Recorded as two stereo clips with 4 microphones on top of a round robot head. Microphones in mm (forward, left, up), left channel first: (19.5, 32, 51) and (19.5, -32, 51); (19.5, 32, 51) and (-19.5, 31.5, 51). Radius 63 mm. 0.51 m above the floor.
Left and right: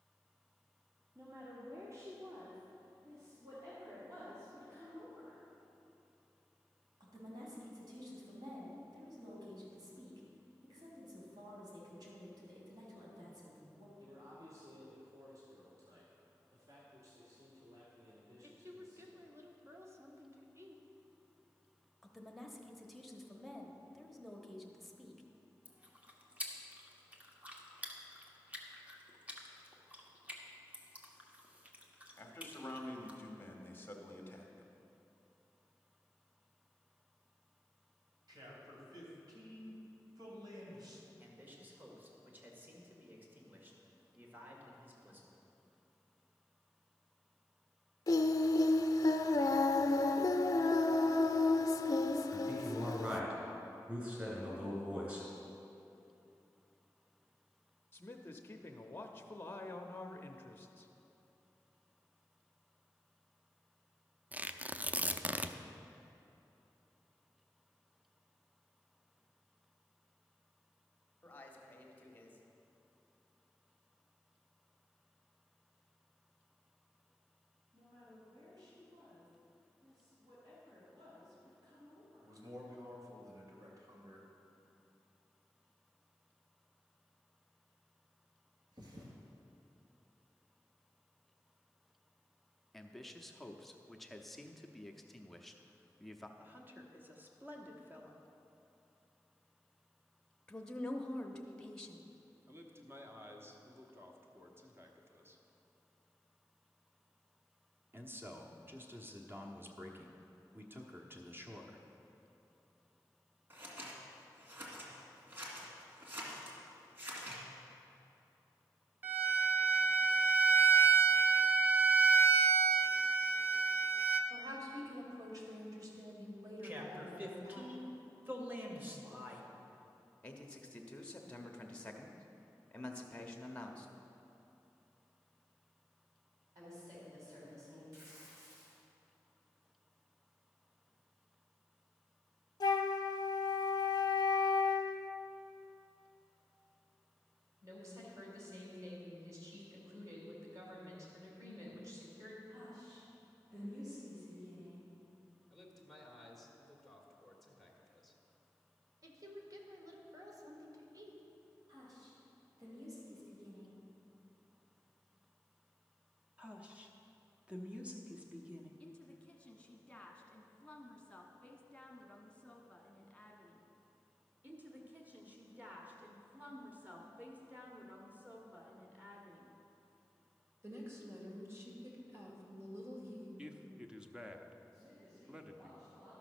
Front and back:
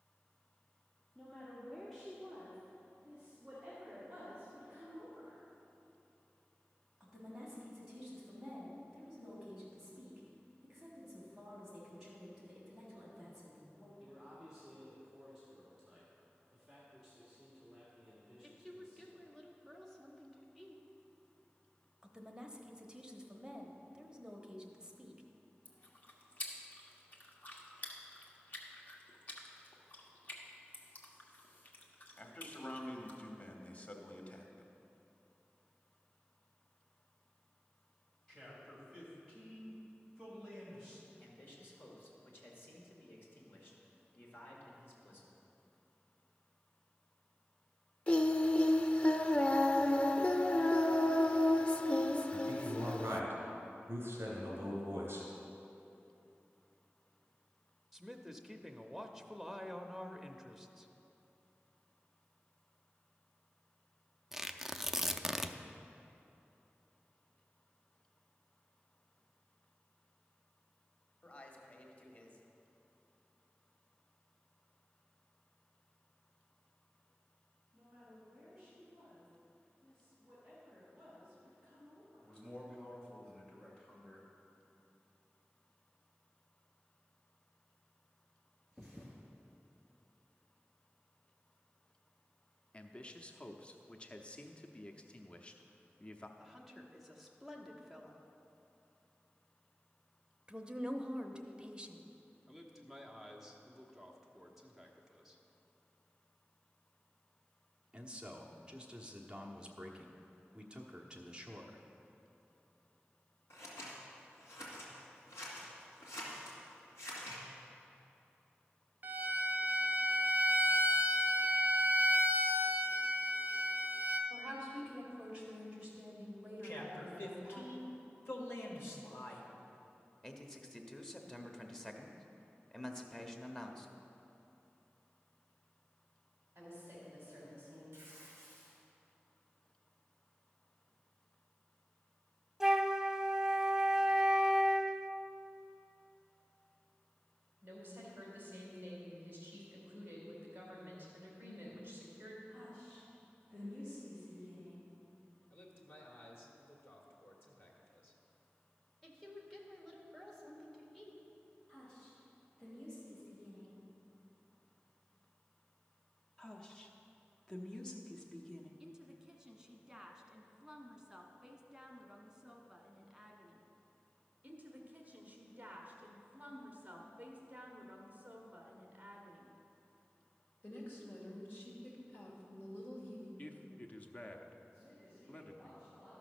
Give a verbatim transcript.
No matter where she was, this whatever it was would come over. Of the monastic institutions for men, there is no occasion to speak, except insofar as they contribute to the intellectual advancement of the world. You're obviously in the chorus girl type, a fact which they seem to lack the ambition. If you would give my little girl something to eat. Of the monastic institutions for men, there is no occasion to speak. After surrounding the two men, they suddenly attacked them. Chapter fifteen, The Lens. Ambitious hopes, which had seemed to be extinguished, revived in his bosom. You are right, Ruth said in a low voice. Smith is keeping a watchful eye on our interests. Her eyes prayed to his. No matter where she was, this whatever it was would come over. It was more powerful than a direct hunger. Ambitious hopes, which had seemed to be extinguished, revived. Hunter is a splendid fellow. It will do no harm to be patient. I lifted my eyes and looked off towards Impactifus. And so, just as the dawn was breaking, we took her to the shore. Perhaps we can approach the understanding later. Chapter fifteen, The Landslide. eighteen sixty-two, September twenty-second, Emancipation announced. I was sick of the servants' meeting. Noakes had heard the same thing, and his chief concluded with the government an agreement which secured. Hush, the news is beginning. I lifted my eyes and looked off towards Impactifus. If you would give my little girl something to eat. Hush, the music is beginning. Hush, the music is beginning. Into the kitchen she dashed and flung herself face downward on the sofa in an agony. Into the kitchen she dashed and flung herself face downward on the sofa in an agony. The next letter which she picked out from the little heap. If it is bad, let it be.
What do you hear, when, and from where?
1.1 s a woman speaking: 70° right, 1.5 m; by 5.4 s 130° right, 3 m
7.0 s a woman speaking: 100° right, 3 m
14.0 s a man speaking: 95° right, 1.8 m
18.4 s a woman speaking: 80° right, 1.6 m
22.0 s a woman speaking: straight behind, 1.2 m
25.6 s chewing: 30° right, 1.4 m
32.2 s a man speaking: 40° left, 1.5 m
38.3 s a man speaking: 80° right, 3 m
41.2 s a man speaking: 35° right, 2 m
48.1 s singing: 60° left, 0.5 m
52.3 s a man speaking: 155° right, 2.5 m
57.9 s a man speaking: 95° left, 0.7 m
64.3 s tearing paper: 110° right, 0.5 m
71.2 s a man speaking: 35° left, 1.6 m
77.7 s a woman speaking: 90° right, 4.5 m
82.2 s a man speaking: 70° right, 2.5 m
88.7 s a thud: 90° right, 1.9 m
92.7 s a man speaking: 5° left, 0.8 m
96.4 s a woman speaking: 90° right, 1.3 m
100.5 s a woman speaking: 150° left, 0.8 m
102.5 s a man speaking: 100° right, 1.3 m
107.9 s a man speaking: 125° right, 1.2 m
113.5 s scissors: 30° right, 2 m
119.0 s a violin: 145° right, 0.6 m
124.3 s a woman speaking: 115° right, 2 m
126.6 s a man speaking: 30° right, 1.8 m
130.2 s a man speaking: 45° left, 1.1 m
136.6 s a woman speaking: 130° right, 4 m
137.9 s tearing paper: 140° right, 3.5 m
142.6 s a flute: 100° left, 0.6 m
147.6 s a woman speaking: 130° right, 2.5 m
152.5 s a woman speaking: 80° right, 4 m
155.5 s a man speaking: 5° left, 2 m
159.0 s a woman speaking: 85° right, 1.7 m
161.7 s a woman speaking: 75° right, 3 m
166.4 s a woman speaking: 50° right, 1.1 m
168.8 s a woman speaking: 135° left, 1.3 m
174.4 s a woman speaking: 145° right, 1.3 m
180.6 s a woman speaking: 45° right, 2 m
183.4 s a man speaking: 20° right, 0.8 m
184.7 s a man speaking: 65° right, 4 m